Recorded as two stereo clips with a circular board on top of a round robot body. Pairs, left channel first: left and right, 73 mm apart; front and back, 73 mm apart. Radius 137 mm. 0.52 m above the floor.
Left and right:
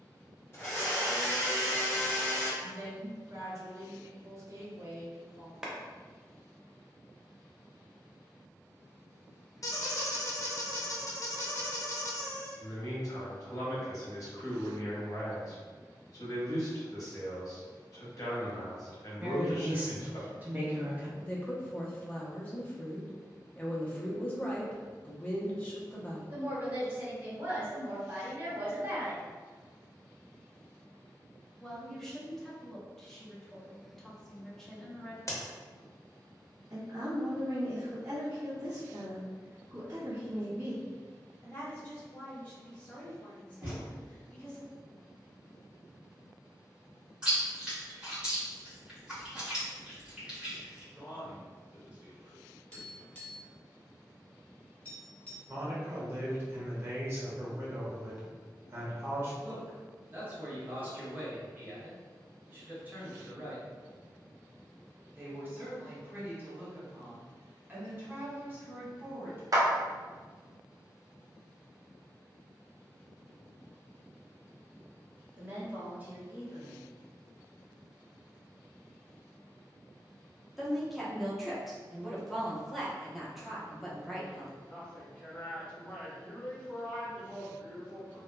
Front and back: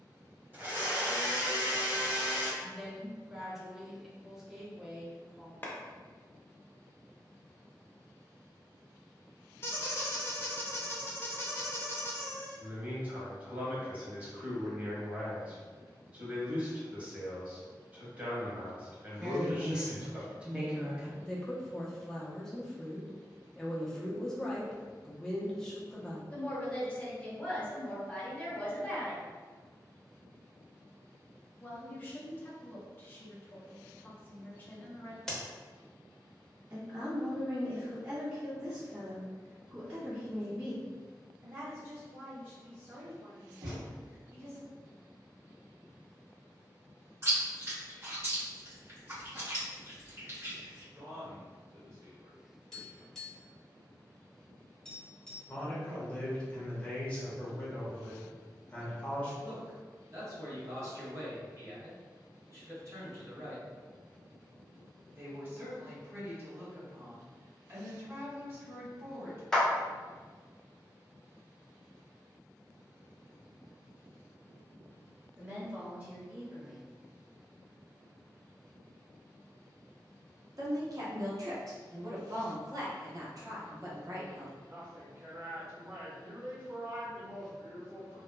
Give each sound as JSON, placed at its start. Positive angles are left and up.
{"t": 0.5, "sound": "a blender", "azimuth_deg": 130, "distance_m": 1.3}
{"t": 2.6, "sound": "a woman speaking", "azimuth_deg": -100, "distance_m": 0.9}
{"t": 5.6, "sound": "a clap", "azimuth_deg": -20, "distance_m": 0.7}
{"t": 9.6, "sound": "a squeak", "azimuth_deg": 50, "distance_m": 0.7}
{"t": 12.6, "sound": "a man speaking", "azimuth_deg": 120, "distance_m": 1.1}
{"t": 19.2, "sound": "a woman speaking", "azimuth_deg": -120, "distance_m": 1.0}
{"t": 21.2, "sound": "a woman speaking", "azimuth_deg": 70, "distance_m": 0.8}
{"t": 26.3, "sound": "a woman speaking", "azimuth_deg": -60, "distance_m": 1.4}
{"t": 31.6, "sound": "a woman speaking", "azimuth_deg": 15, "distance_m": 0.8}
{"t": 35.3, "sound": "a crack", "azimuth_deg": 80, "distance_m": 0.8}
{"t": 36.7, "sound": "a woman speaking", "azimuth_deg": -110, "distance_m": 1.3}
{"t": 41.4, "sound": "a woman speaking", "azimuth_deg": 135, "distance_m": 1.0}
{"t": 43.6, "sound": "a thud", "azimuth_deg": -145, "distance_m": 0.8}
{"t": 47.2, "sound": "chewing", "azimuth_deg": -160, "distance_m": 1.6}
{"t": 50.9, "sound": "a man speaking", "azimuth_deg": -145, "distance_m": 1.7}
{"t": 52.7, "sound": "tapping", "azimuth_deg": 60, "distance_m": 1.4}
{"t": 55.5, "sound": "a man speaking", "azimuth_deg": -60, "distance_m": 1.3}
{"t": 59.4, "sound": "a man speaking", "azimuth_deg": -145, "distance_m": 1.5}
{"t": 65.2, "sound": "a woman speaking", "azimuth_deg": -140, "distance_m": 1.7}
{"t": 69.5, "sound": "a clap", "azimuth_deg": -80, "distance_m": 0.9}
{"t": 75.4, "sound": "a woman speaking", "azimuth_deg": -125, "distance_m": 1.4}
{"t": 80.6, "sound": "a woman speaking", "azimuth_deg": -175, "distance_m": 1.0}
{"t": 84.6, "sound": "a woman speaking", "azimuth_deg": 150, "distance_m": 1.2}